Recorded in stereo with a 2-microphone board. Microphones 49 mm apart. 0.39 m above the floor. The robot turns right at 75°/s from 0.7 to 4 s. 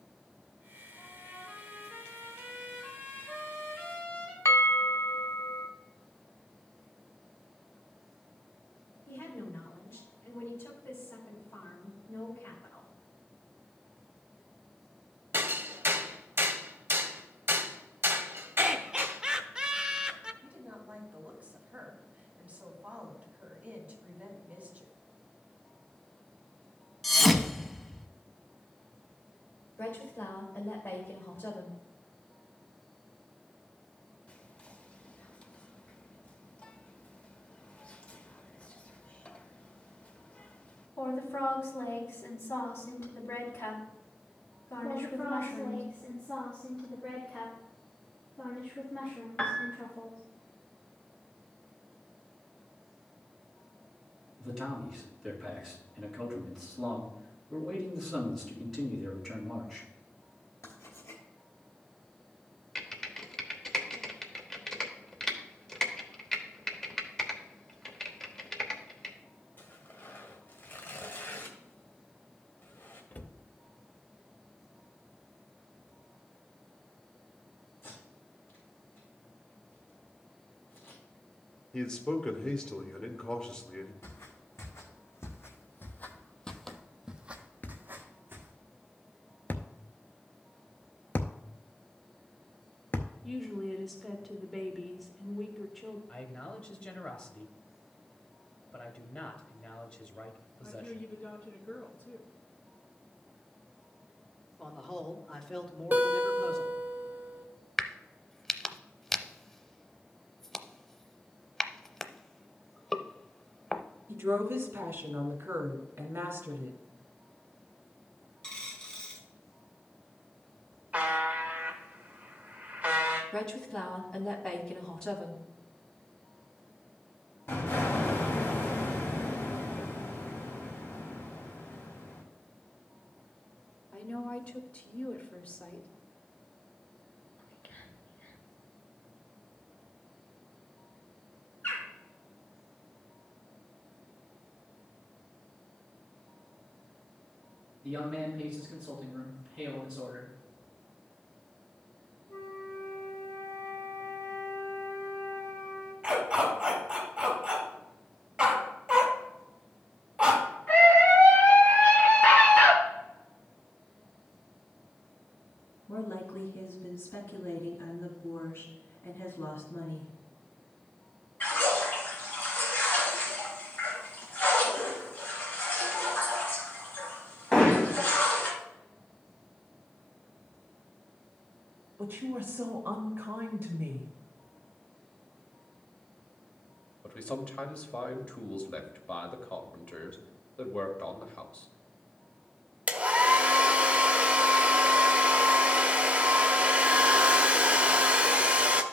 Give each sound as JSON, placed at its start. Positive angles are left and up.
{"t": 1.0, "sound": "a trumpet", "azimuth_deg": 155, "distance_m": 4.5}
{"t": 4.5, "sound": "a bell", "side_deg": 85, "distance_m": 0.8}
{"t": 9.1, "sound": "a woman speaking", "side_deg": 60, "distance_m": 2.5}
{"t": 15.3, "sound": "hammering", "side_deg": -55, "distance_m": 1.0}
{"t": 18.6, "sound": "laughter", "side_deg": -20, "distance_m": 0.8}
{"t": 20.4, "sound": "a woman speaking", "side_deg": -30, "distance_m": 2.5}
{"t": 27.0, "sound": "a thud", "side_deg": 0, "distance_m": 0.7}
{"t": 29.8, "sound": "a woman speaking", "side_deg": 50, "distance_m": 1.7}
{"t": 34.3, "sound": "whispering", "side_deg": 25, "distance_m": 1.0}
{"t": 41.0, "sound": "a woman speaking", "side_deg": 70, "distance_m": 3.0}
{"t": 44.8, "sound": "a woman speaking", "side_deg": 15, "distance_m": 3.5}
{"t": 49.4, "sound": "a piano", "side_deg": 25, "distance_m": 1.5}
{"t": 54.4, "sound": "a man speaking", "side_deg": 5, "distance_m": 4.5}
{"t": 60.6, "sound": "writing", "side_deg": 85, "distance_m": 3.0}
{"t": 62.8, "sound": "typing on a keyboard", "side_deg": 10, "distance_m": 1.1}
{"t": 69.6, "sound": "tearing paper", "side_deg": 50, "distance_m": 1.6}
{"t": 73.1, "sound": "a cupboard door", "side_deg": 40, "distance_m": 0.6}
{"t": 77.8, "sound": "tape being pulled", "side_deg": 50, "distance_m": 4.5}
{"t": 81.7, "sound": "a man speaking", "side_deg": 20, "distance_m": 1.1}
{"t": 84.0, "sound": "footsteps", "side_deg": 80, "distance_m": 2.5}
{"t": 87.6, "sound": "a thud", "side_deg": 45, "distance_m": 0.6}
{"t": 93.2, "sound": "a woman speaking", "side_deg": 0, "distance_m": 0.9}
{"t": 96.1, "sound": "a man speaking", "side_deg": 30, "distance_m": 1.0}
{"t": 100.6, "sound": "a woman speaking", "side_deg": 35, "distance_m": 3.0}
{"t": 104.6, "sound": "a man speaking", "side_deg": 10, "distance_m": 1.4}
{"t": 105.9, "sound": "a guitar", "side_deg": -40, "distance_m": 1.2}
{"t": 107.8, "sound": "a crack", "side_deg": 10, "distance_m": 0.6}
{"t": 114.1, "sound": "a woman speaking", "side_deg": -60, "distance_m": 1.9}
{"t": 118.4, "sound": "a dropped coin", "side_deg": 15, "distance_m": 1.9}
{"t": 120.9, "sound": "a buzzer", "side_deg": -30, "distance_m": 1.4}
{"t": 123.3, "sound": "a woman speaking", "side_deg": 15, "distance_m": 2.5}
{"t": 127.5, "sound": "an explosion", "side_deg": 55, "distance_m": 2.5}
{"t": 133.9, "sound": "a woman speaking", "side_deg": 30, "distance_m": 1.0}
{"t": 137.4, "sound": "whispering", "side_deg": 40, "distance_m": 1.1}
{"t": 141.6, "sound": "a bird", "side_deg": 50, "distance_m": 3.5}
{"t": 147.8, "sound": "a man speaking", "side_deg": 10, "distance_m": 4.0}
{"t": 152.3, "sound": "a flute", "side_deg": 65, "distance_m": 3.0}
{"t": 156.0, "sound": "a dog barking", "side_deg": -15, "distance_m": 3.5}
{"t": 160.7, "sound": "a scream", "side_deg": 35, "distance_m": 4.0}
{"t": 165.9, "sound": "a woman speaking", "side_deg": 65, "distance_m": 3.0}
{"t": 171.4, "sound": "a splash", "side_deg": 40, "distance_m": 2.5}
{"t": 177.5, "sound": "hammering", "side_deg": 20, "distance_m": 2.5}
{"t": 182.0, "sound": "a woman speaking", "side_deg": -50, "distance_m": 1.4}
{"t": 187.0, "sound": "a man speaking", "side_deg": 30, "distance_m": 1.3}
{"t": 192.9, "sound": "a hair dryer", "side_deg": -30, "distance_m": 0.7}